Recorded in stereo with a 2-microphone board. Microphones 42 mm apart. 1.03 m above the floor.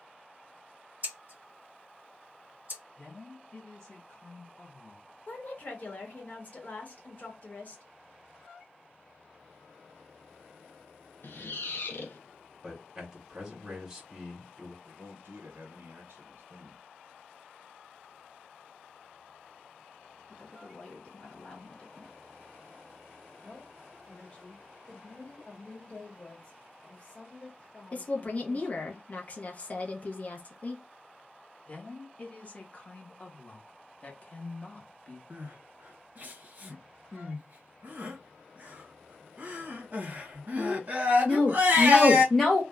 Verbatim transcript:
Then it is a compliment. One night regular, he announced at last, and dropped the wrist. But at the present rate of speed, it won't do to have any accidents, will it? The lawyer did not allow him to do it. Nope, energy. The beauty of noonday woods. This will bring it nearer, Maxineff said enthusiastically. Then it is a kind of luck that cannot be heard. No, no, no!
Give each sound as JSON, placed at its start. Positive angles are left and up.
{"t": 1.0, "sound": "scissors", "side_deg": -45, "distance_m": 1.0}
{"t": 3.0, "sound": "a woman speaking", "side_deg": 25, "distance_m": 1.4}
{"t": 5.3, "sound": "a woman speaking", "side_deg": 45, "distance_m": 1.0}
{"t": 11.2, "sound": "a squeak", "side_deg": 60, "distance_m": 0.5}
{"t": 12.6, "sound": "a man speaking", "side_deg": -15, "distance_m": 1.0}
{"t": 14.8, "sound": "a man speaking", "side_deg": -50, "distance_m": 0.7}
{"t": 20.3, "sound": "a woman speaking", "side_deg": 25, "distance_m": 1.4}
{"t": 23.4, "sound": "a woman speaking", "side_deg": 35, "distance_m": 1.1}
{"t": 27.9, "sound": "a woman speaking", "side_deg": 35, "distance_m": 0.6}
{"t": 31.7, "sound": "a woman speaking", "side_deg": 35, "distance_m": 0.8}
{"t": 35.3, "sound": "crying", "side_deg": -45, "distance_m": 0.9}
{"t": 41.2, "sound": "a woman speaking", "side_deg": 5, "distance_m": 0.5}